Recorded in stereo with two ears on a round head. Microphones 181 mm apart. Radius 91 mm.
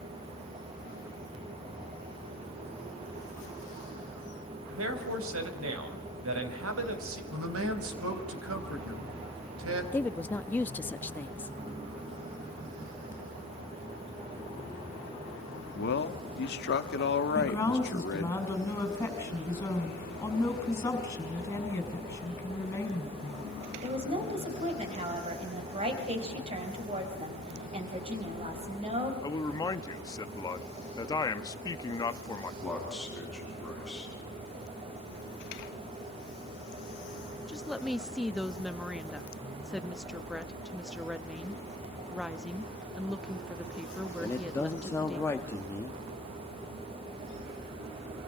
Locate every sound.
4.7 s a man speaking: 75° right (ahead or behind), 3 m
7.3 s a man speaking: 70° right (ahead or behind), 3.5 m
9.9 s a woman speaking: 10° left (ahead or behind), 0.6 m
15.8 s a man speaking: 55° left (ahead or behind), 1.4 m
17.4 s a woman speaking: 10° left (ahead or behind), 5.5 m
23.8 s a woman speaking: 30° right (ahead or behind), 4.5 m
29.2 s a man speaking: 20° left (ahead or behind), 1.0 m
32.6 s a man speaking: centre (ahead or behind), 6 m
37.5 s a woman speaking: 5° right (ahead or behind), 0.5 m
44.2 s a man speaking: 10° left (ahead or behind), 1.3 m